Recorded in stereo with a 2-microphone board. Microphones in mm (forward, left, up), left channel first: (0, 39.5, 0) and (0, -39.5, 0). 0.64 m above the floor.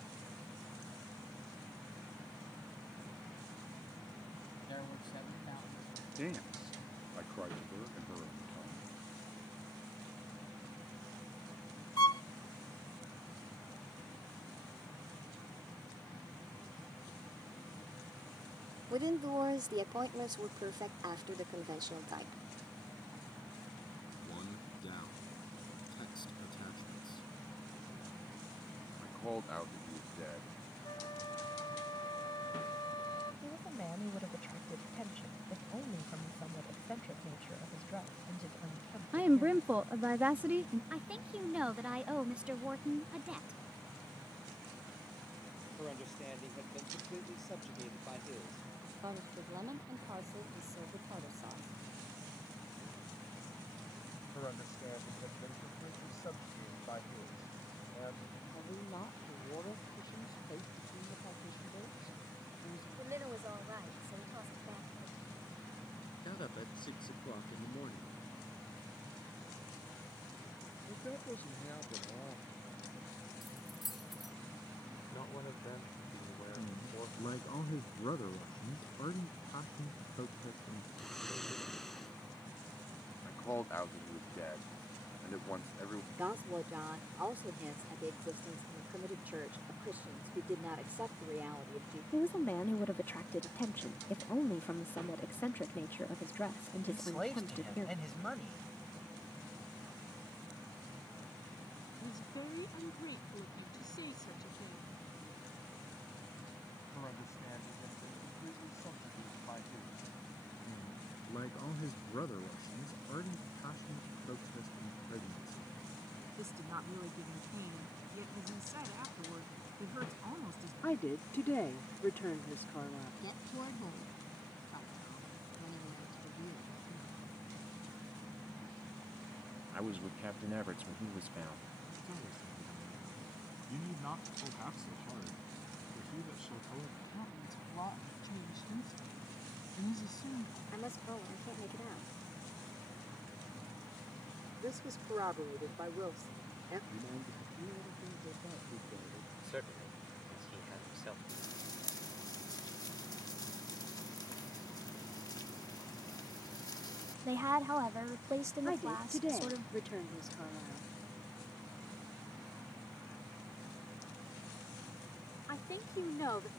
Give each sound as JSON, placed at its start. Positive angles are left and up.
{"t": 4.7, "sound": "a man speaking", "side_deg": 75}
{"t": 6.2, "sound": "a man speaking", "side_deg": -10}
{"t": 12.0, "sound": "a violin", "side_deg": 55}
{"t": 18.9, "sound": "a woman speaking", "side_deg": -65}
{"t": 24.1, "sound": "a man speaking", "side_deg": 75}
{"t": 29.0, "sound": "a man speaking", "side_deg": 5}
{"t": 30.8, "sound": "a flute", "side_deg": 65}
{"t": 33.4, "sound": "a woman speaking", "side_deg": 15}
{"t": 39.1, "sound": "a woman speaking", "side_deg": -20}
{"t": 40.9, "sound": "a woman speaking", "side_deg": -15}
{"t": 45.8, "sound": "a man speaking", "side_deg": 5}
{"t": 49.0, "sound": "a woman speaking", "side_deg": -45}
{"t": 54.4, "sound": "a man speaking", "side_deg": 45}
{"t": 58.5, "sound": "a woman speaking", "side_deg": 55}
{"t": 63.0, "sound": "a woman speaking", "side_deg": -35}
{"t": 66.2, "sound": "a man speaking", "side_deg": 80}
{"t": 70.9, "sound": "a man speaking", "side_deg": 20}
{"t": 73.4, "sound": "keys jangling", "side_deg": 0}
{"t": 75.1, "sound": "a man speaking", "side_deg": 70}
{"t": 76.6, "sound": "a man speaking", "side_deg": 80}
{"t": 81.0, "sound": "snoring", "side_deg": 5}
{"t": 83.2, "sound": "a man speaking", "side_deg": 30}
{"t": 86.1, "sound": "a woman speaking", "side_deg": -20}
{"t": 92.1, "sound": "a woman speaking", "side_deg": 25}
{"t": 96.9, "sound": "a man speaking", "side_deg": 5}
{"t": 102.0, "sound": "a woman speaking", "side_deg": 55}
{"t": 107.0, "sound": "a man speaking", "side_deg": 40}
{"t": 110.7, "sound": "a man speaking", "side_deg": 50}
{"t": 116.4, "sound": "a woman speaking", "side_deg": -35}
{"t": 120.8, "sound": "a woman speaking", "side_deg": 25}
{"t": 123.2, "sound": "a woman speaking", "side_deg": 55}
{"t": 129.7, "sound": "a man speaking", "side_deg": -20}
{"t": 132.0, "sound": "a man speaking", "side_deg": -10}
{"t": 137.0, "sound": "a woman speaking", "side_deg": 55}
{"t": 140.7, "sound": "a woman speaking", "side_deg": 30}
{"t": 144.6, "sound": "a woman speaking", "side_deg": -45}
{"t": 146.9, "sound": "a man speaking", "side_deg": -25}
{"t": 149.4, "sound": "a man speaking", "side_deg": -10}
{"t": 151.3, "sound": "frying", "side_deg": 50}
{"t": 157.2, "sound": "a woman speaking", "side_deg": -35}
{"t": 158.7, "sound": "a woman speaking", "side_deg": 5}
{"t": 165.5, "sound": "a woman speaking", "side_deg": 45}